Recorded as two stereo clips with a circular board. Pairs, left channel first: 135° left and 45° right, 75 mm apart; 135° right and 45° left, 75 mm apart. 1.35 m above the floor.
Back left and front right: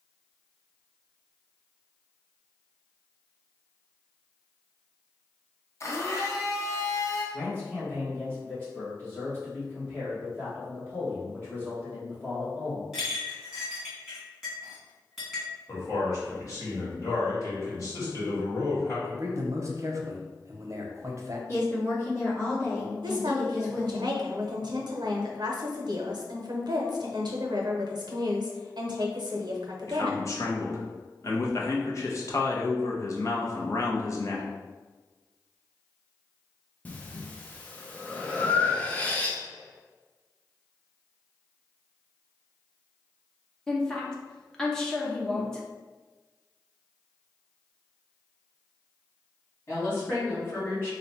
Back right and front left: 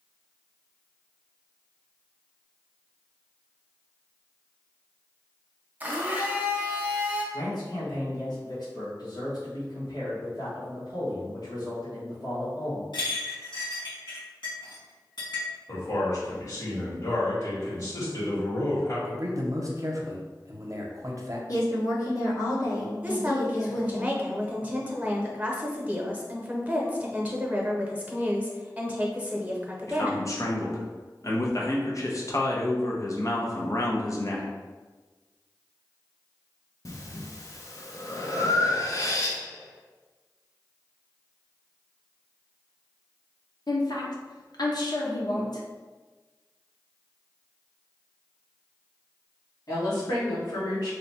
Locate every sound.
5.8 s a blender: 105° left, 0.6 m
7.3 s a man speaking: 160° right, 1.1 m
12.9 s a clink: 135° right, 1.6 m
15.7 s a man speaking: straight behind, 1.8 m
19.1 s a man speaking: 5° left, 0.7 m
21.5 s a woman speaking: 170° right, 1.6 m
23.0 s a woman speaking: 25° right, 0.7 m
29.9 s a man speaking: straight behind, 0.8 m
36.9 s breathing: 160° right, 0.5 m
43.7 s a woman speaking: 145° right, 0.8 m
49.7 s a woman speaking: 170° right, 1.5 m